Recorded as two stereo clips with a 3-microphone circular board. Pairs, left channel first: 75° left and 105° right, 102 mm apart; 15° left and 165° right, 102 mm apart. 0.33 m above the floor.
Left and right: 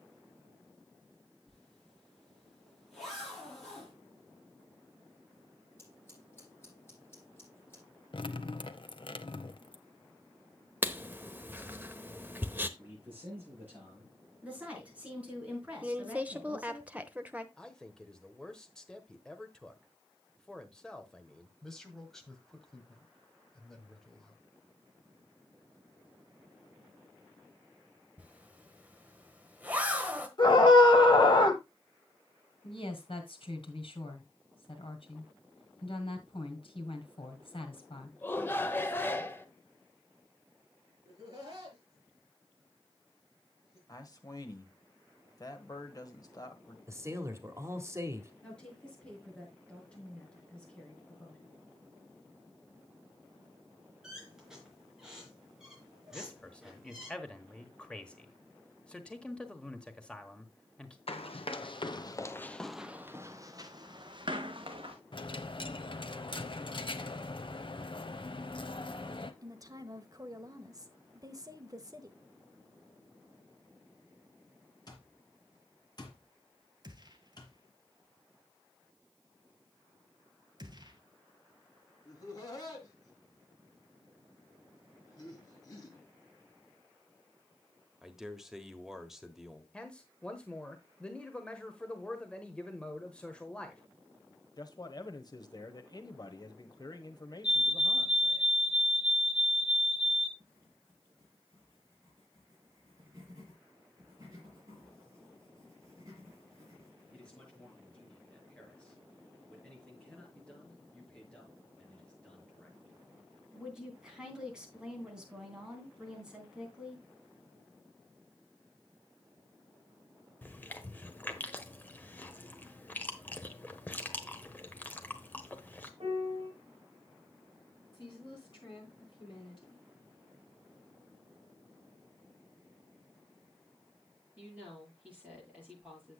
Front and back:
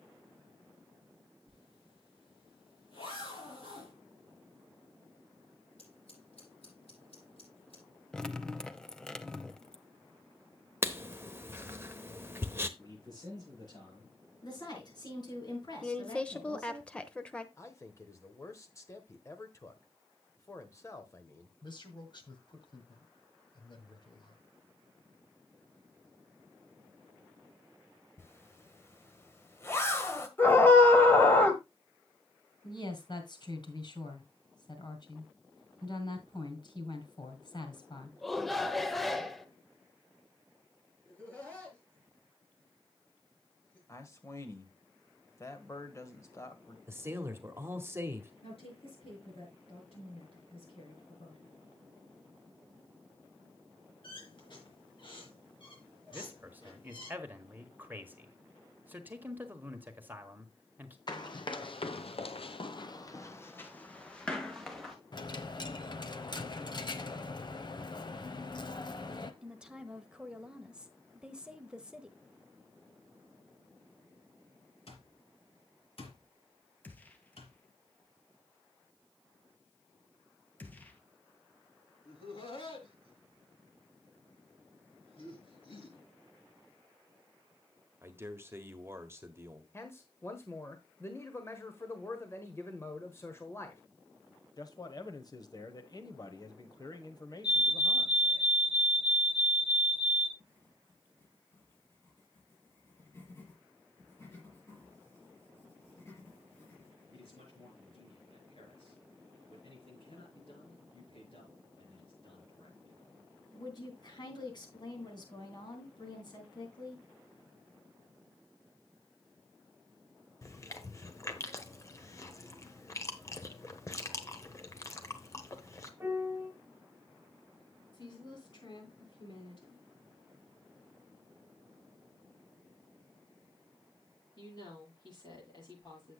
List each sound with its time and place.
1.5 s a zipper: 15° right, 7 m
5.8 s scissors: 10° left, 6.5 m
8.1 s dripping: 95° left, 0.7 m
10.8 s writing: 145° right, 0.8 m
12.8 s a man speaking: 35° right, 6.5 m
14.4 s a woman speaking: 30° right, 4.5 m
15.8 s a woman speaking: 50° right, 0.9 m
17.6 s a man speaking: 5° right, 1.2 m
21.6 s a man speaking: 10° right, 1.9 m
28.2 s a zipper: 40° right, 1.4 m
30.4 s a scream: 75° left, 1.6 m
32.6 s a woman speaking: 50° left, 3 m
38.2 s a shout: 100° left, 0.9 m
41.0 s laughter: 60° right, 5.5 m
43.9 s a man speaking: 55° left, 1.5 m
46.9 s a man speaking: 130° right, 1.4 m
48.4 s a woman speaking: 5° right, 5.5 m
54.0 s a squeak: 20° right, 3.5 m
56.1 s a man speaking: 145° left, 1.3 m
61.1 s running footsteps: 60° left, 1.2 m; by 65.0 s 70° right, 1.9 m
65.1 s a dropped coin: 50° left, 0.9 m
69.4 s a woman speaking: 90° right, 1.1 m
74.9 s an alarm clock: 30° left, 2.5 m
76.8 s a gunshot: 60° right, 1.3 m
82.0 s laughter: 25° left, 3.5 m
88.0 s a man speaking: 175° left, 1.3 m
89.7 s a man speaking: 10° left, 1.3 m
94.6 s a man speaking: 45° left, 1.2 m
97.4 s a fire alarm: 25° right, 8.5 m
100.4 s writing: 50° right, 4.5 m
107.1 s a man speaking: 5° right, 5.5 m
113.5 s a woman speaking: 25° right, 3.5 m
120.4 s chewing: 20° left, 1.1 m
126.0 s a piano: 95° right, 2 m
127.9 s a woman speaking: 35° left, 3.5 m
134.4 s a woman speaking: 30° right, 8 m